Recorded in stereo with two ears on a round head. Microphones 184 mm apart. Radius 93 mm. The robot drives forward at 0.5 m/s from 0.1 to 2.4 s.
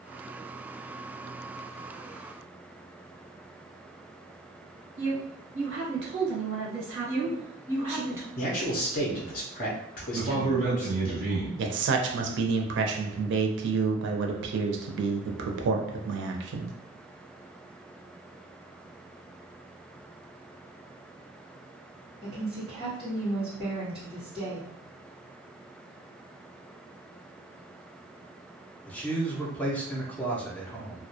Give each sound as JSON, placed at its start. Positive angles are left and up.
{"t": 5.0, "sound": "a woman speaking", "side_deg": -65, "distance_m": 1.2}
{"t": 7.1, "sound": "a woman speaking", "side_deg": -15, "distance_m": 1.0}
{"t": 8.4, "sound": "a man speaking", "side_deg": 45, "distance_m": 0.6}
{"t": 10.1, "sound": "a man speaking", "side_deg": -40, "distance_m": 0.8}
{"t": 11.6, "sound": "a man speaking", "side_deg": -65, "distance_m": 0.5}
{"t": 22.2, "sound": "a woman speaking", "side_deg": -5, "distance_m": 1.3}
{"t": 28.9, "sound": "a man speaking", "side_deg": 10, "distance_m": 0.6}